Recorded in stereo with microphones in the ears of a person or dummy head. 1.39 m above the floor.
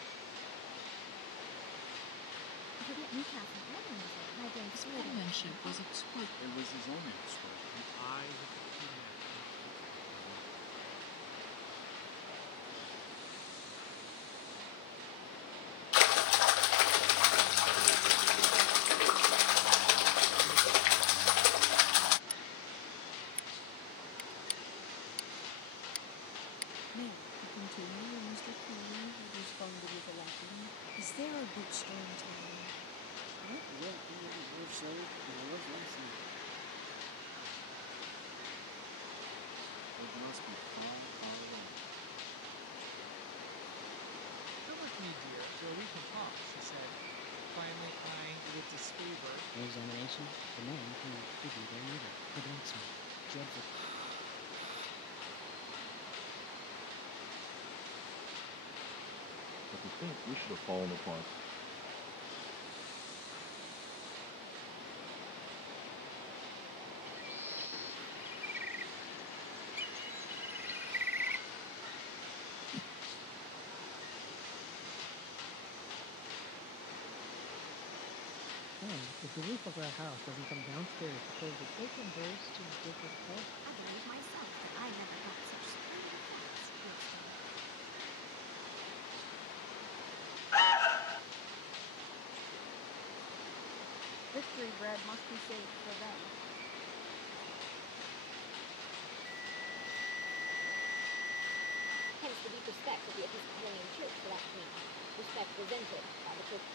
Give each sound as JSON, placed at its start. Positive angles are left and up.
{"t": 2.8, "sound": "a woman speaking", "side_deg": 10}
{"t": 4.7, "sound": "a woman speaking", "side_deg": 60}
{"t": 6.4, "sound": "a man speaking", "side_deg": 70}
{"t": 7.7, "sound": "a man speaking", "side_deg": 30}
{"t": 15.9, "sound": "a splash", "side_deg": 75}
{"t": 22.3, "sound": "scissors", "side_deg": 10}
{"t": 26.9, "sound": "a woman speaking", "side_deg": 55}
{"t": 33.4, "sound": "a man speaking", "side_deg": -35}
{"t": 40.0, "sound": "a man speaking", "side_deg": -80}
{"t": 44.6, "sound": "a woman speaking", "side_deg": -50}
{"t": 49.5, "sound": "a man speaking", "side_deg": 20}
{"t": 53.7, "sound": "breathing", "side_deg": -30}
{"t": 59.7, "sound": "a man speaking", "side_deg": -15}
{"t": 67.1, "sound": "a bird", "side_deg": -5}
{"t": 72.7, "sound": "a whoosh", "side_deg": 0}
{"t": 78.8, "sound": "a man speaking", "side_deg": -5}
{"t": 81.8, "sound": "a woman speaking", "side_deg": 25}
{"t": 83.7, "sound": "a woman speaking", "side_deg": -60}
{"t": 90.5, "sound": "an alarm", "side_deg": 15}
{"t": 94.3, "sound": "a woman speaking", "side_deg": 20}
{"t": 99.2, "sound": "an alarm", "side_deg": 0}
{"t": 102.2, "sound": "a woman speaking", "side_deg": -35}